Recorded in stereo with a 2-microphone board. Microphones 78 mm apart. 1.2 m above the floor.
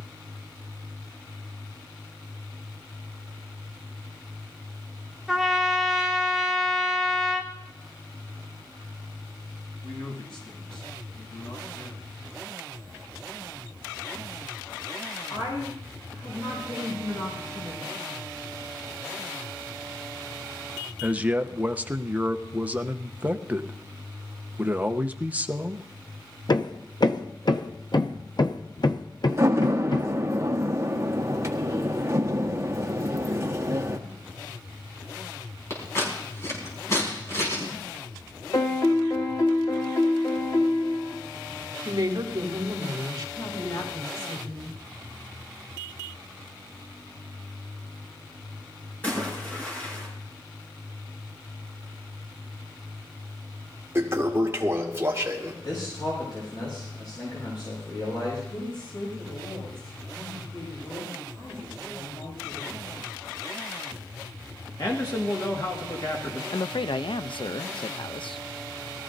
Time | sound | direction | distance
5.3 | a trumpet | centre (ahead or behind) | 1.4 m
9.8 | a man speaking | 90° left | 7 m
15.3 | a woman speaking | 65° left (ahead or behind) | 5 m
21.0 | a man speaking | 20° right (ahead or behind) | 0.8 m
26.5 | hammering | 60° left (ahead or behind) | 0.7 m
29.3 | a door slam | 35° right (ahead or behind) | 1.4 m
35.7 | scissors | 35° left (ahead or behind) | 5 m
38.5 | a piano | 45° left (ahead or behind) | 1.2 m
41.9 | a woman speaking | 55° right (ahead or behind) | 2.5 m
43.4 | a woman speaking | 60° left (ahead or behind) | 4.5 m
49.0 | a splash | 20° left (ahead or behind) | 7 m
54.0 | a toilet flushing | 30° right (ahead or behind) | 1.5 m
55.6 | a man speaking | 75° left (ahead or behind) | 5 m
58.5 | a woman speaking | 85° left | 6 m
64.8 | a man speaking | 50° left (ahead or behind) | 1.7 m
66.5 | a man speaking | 80° left | 0.5 m